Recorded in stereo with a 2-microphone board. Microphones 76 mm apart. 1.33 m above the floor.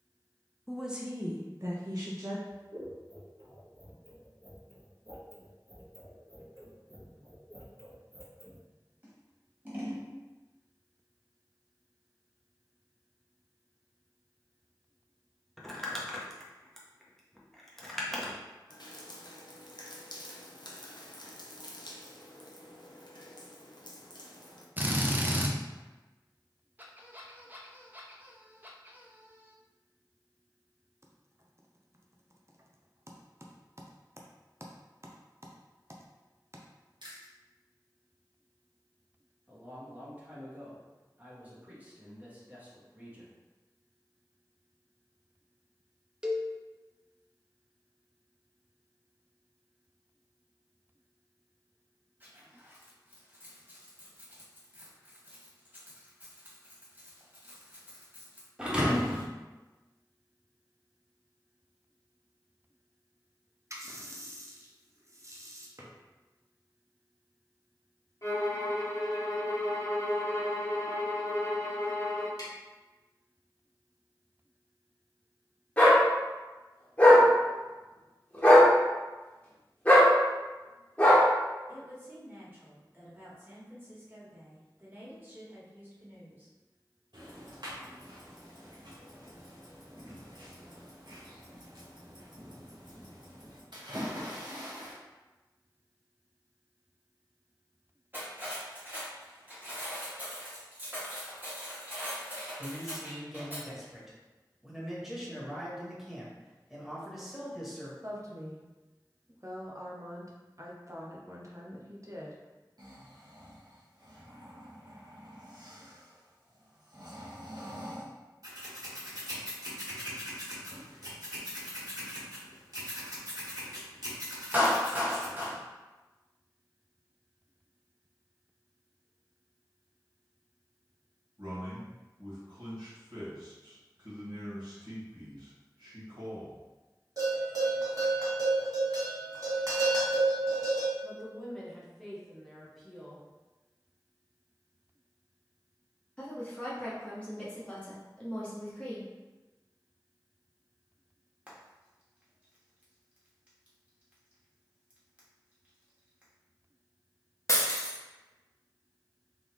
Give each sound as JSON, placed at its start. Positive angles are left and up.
{"t": 0.7, "sound": "a woman speaking", "side_deg": 5, "distance_m": 0.5}
{"t": 2.5, "sound": "scissors", "side_deg": -45, "distance_m": 1.2}
{"t": 9.0, "sound": "scissors", "side_deg": -25, "distance_m": 1.4}
{"t": 15.6, "sound": "crumpling", "side_deg": 0, "distance_m": 0.7}
{"t": 18.7, "sound": "dripping", "side_deg": 70, "distance_m": 0.6}
{"t": 24.8, "sound": "a drill", "side_deg": -25, "distance_m": 0.5}
{"t": 26.8, "sound": "a squeak", "side_deg": -25, "distance_m": 0.6}
{"t": 31.0, "sound": "typing on a keyboard", "side_deg": -40, "distance_m": 0.5}
{"t": 37.0, "sound": "chewing", "side_deg": -85, "distance_m": 1.2}
{"t": 39.5, "sound": "a man speaking", "side_deg": -20, "distance_m": 1.7}
{"t": 46.2, "sound": "a cowbell", "side_deg": -10, "distance_m": 0.6}
{"t": 52.2, "sound": "a zipper", "side_deg": -30, "distance_m": 2.0}
{"t": 58.6, "sound": "a thud", "side_deg": -10, "distance_m": 0.9}
{"t": 63.7, "sound": "a running tap", "side_deg": -40, "distance_m": 0.6}
{"t": 65.8, "sound": "a drawer", "side_deg": -40, "distance_m": 0.8}
{"t": 68.2, "sound": "a violin", "side_deg": 45, "distance_m": 1.0}
{"t": 72.4, "sound": "tapping", "side_deg": 55, "distance_m": 1.1}
{"t": 75.8, "sound": "a dog barking", "side_deg": 20, "distance_m": 1.2}
{"t": 81.7, "sound": "a woman speaking", "side_deg": -30, "distance_m": 1.6}
{"t": 87.1, "sound": "ticking", "side_deg": -75, "distance_m": 1.4}
{"t": 93.7, "sound": "a splash", "side_deg": -70, "distance_m": 1.2}
{"t": 98.1, "sound": "cutlery clinking", "side_deg": -25, "distance_m": 1.8}
{"t": 102.6, "sound": "a man speaking", "side_deg": -5, "distance_m": 1.3}
{"t": 108.0, "sound": "a woman speaking", "side_deg": -45, "distance_m": 0.9}
{"t": 112.8, "sound": "snoring", "side_deg": -65, "distance_m": 1.2}
{"t": 118.4, "sound": "scissors", "side_deg": -55, "distance_m": 1.6}
{"t": 124.5, "sound": "a clap", "side_deg": -20, "distance_m": 1.1}
{"t": 131.4, "sound": "a man speaking", "side_deg": -75, "distance_m": 1.8}
{"t": 137.2, "sound": "a bell", "side_deg": -50, "distance_m": 1.7}
{"t": 141.0, "sound": "a woman speaking", "side_deg": 0, "distance_m": 1.2}
{"t": 146.2, "sound": "a woman speaking", "side_deg": 15, "distance_m": 1.3}
{"t": 151.5, "sound": "frying", "side_deg": -20, "distance_m": 1.2}
{"t": 157.5, "sound": "breaking glass", "side_deg": 45, "distance_m": 0.8}